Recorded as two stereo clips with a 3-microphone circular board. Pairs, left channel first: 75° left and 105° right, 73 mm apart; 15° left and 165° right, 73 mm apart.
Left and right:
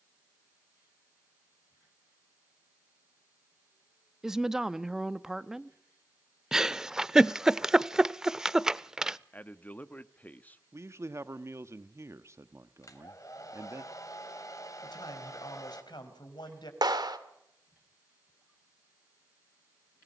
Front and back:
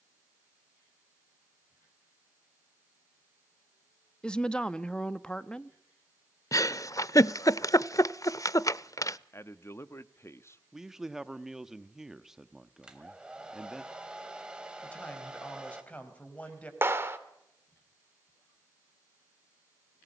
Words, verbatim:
Is Madame in her own apartment? At a deliberate pace. We usually have our meals in here, said Montgomery. And then... The time had almost come for one day...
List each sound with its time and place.
4.2 s a woman speaking: 35° right, 0.8 m
6.5 s a giggle: 20° right, 0.5 m
9.3 s a man speaking: 25° left, 0.9 m
10.7 s a man speaking: 85° right, 0.9 m
12.8 s a hair dryer: 120° left, 2.5 m
14.8 s a man speaking: 90° left, 4.5 m
16.8 s a clap: 110° right, 2 m